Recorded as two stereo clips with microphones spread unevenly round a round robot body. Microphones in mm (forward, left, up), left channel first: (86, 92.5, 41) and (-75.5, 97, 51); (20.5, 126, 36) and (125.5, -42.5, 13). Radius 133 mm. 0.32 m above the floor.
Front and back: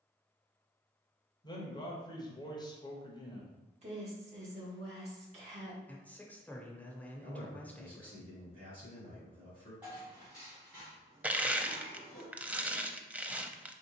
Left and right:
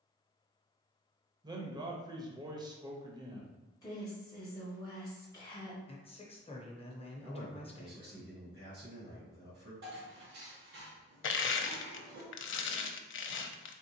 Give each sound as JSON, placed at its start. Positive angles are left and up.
{"t": 1.4, "sound": "a man speaking", "azimuth_deg": -25, "distance_m": 1.0}
{"t": 3.8, "sound": "a woman speaking", "azimuth_deg": -165, "distance_m": 1.2}
{"t": 5.9, "sound": "a man speaking", "azimuth_deg": 70, "distance_m": 1.0}
{"t": 7.2, "sound": "a man speaking", "azimuth_deg": -125, "distance_m": 1.8}
{"t": 9.8, "sound": "dishes clattering", "azimuth_deg": -100, "distance_m": 1.9}
{"t": 11.2, "sound": "crushing", "azimuth_deg": 95, "distance_m": 0.5}